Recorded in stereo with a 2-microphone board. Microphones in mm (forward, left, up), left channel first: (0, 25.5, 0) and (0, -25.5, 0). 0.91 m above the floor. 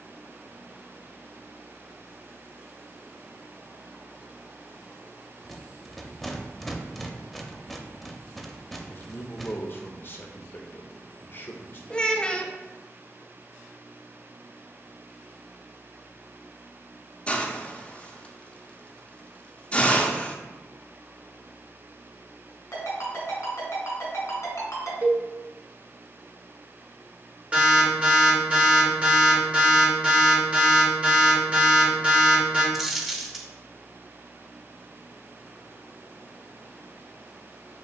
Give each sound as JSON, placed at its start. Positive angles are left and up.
{"t": 5.4, "sound": "a rattle", "side_deg": 0, "distance_m": 0.5}
{"t": 8.9, "sound": "a man speaking", "side_deg": 45, "distance_m": 0.7}
{"t": 11.9, "sound": "a child speaking", "side_deg": 20, "distance_m": 0.6}
{"t": 17.3, "sound": "a hiss", "side_deg": 25, "distance_m": 0.5}
{"t": 22.7, "sound": "a ringtone", "side_deg": 75, "distance_m": 2.0}
{"t": 25.0, "sound": "a cowbell", "side_deg": -35, "distance_m": 0.6}
{"t": 27.5, "sound": "an alarm", "side_deg": -25, "distance_m": 1.8}
{"t": 32.7, "sound": "a dropped coin", "side_deg": -5, "distance_m": 0.6}